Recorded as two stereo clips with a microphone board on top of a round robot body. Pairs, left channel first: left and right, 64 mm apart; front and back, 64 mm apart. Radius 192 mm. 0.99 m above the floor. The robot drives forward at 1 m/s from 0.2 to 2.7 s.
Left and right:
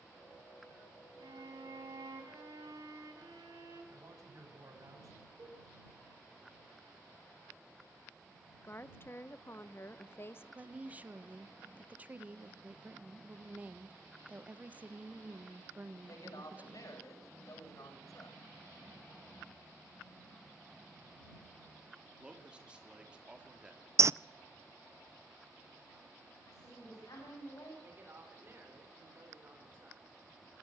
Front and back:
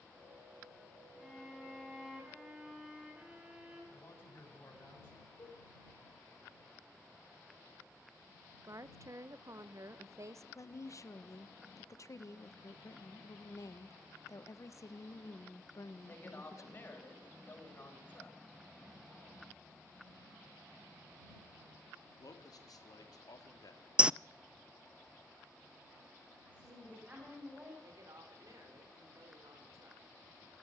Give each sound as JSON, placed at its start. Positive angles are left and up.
{"t": 1.2, "sound": "a violin", "azimuth_deg": -90, "distance_m": 4.5}
{"t": 3.9, "sound": "a man speaking", "azimuth_deg": -55, "distance_m": 8.5}
{"t": 5.4, "sound": "a cowbell", "azimuth_deg": -35, "distance_m": 4.5}
{"t": 8.6, "sound": "a woman speaking", "azimuth_deg": 140, "distance_m": 1.0}
{"t": 10.6, "sound": "a woman speaking", "azimuth_deg": -25, "distance_m": 1.6}
{"t": 16.1, "sound": "a woman speaking", "azimuth_deg": 60, "distance_m": 5.5}
{"t": 22.2, "sound": "a man speaking", "azimuth_deg": -15, "distance_m": 3.0}
{"t": 24.0, "sound": "a bird", "azimuth_deg": -110, "distance_m": 0.5}
{"t": 26.5, "sound": "a woman speaking", "azimuth_deg": 115, "distance_m": 8.0}
{"t": 27.8, "sound": "a woman speaking", "azimuth_deg": -145, "distance_m": 4.0}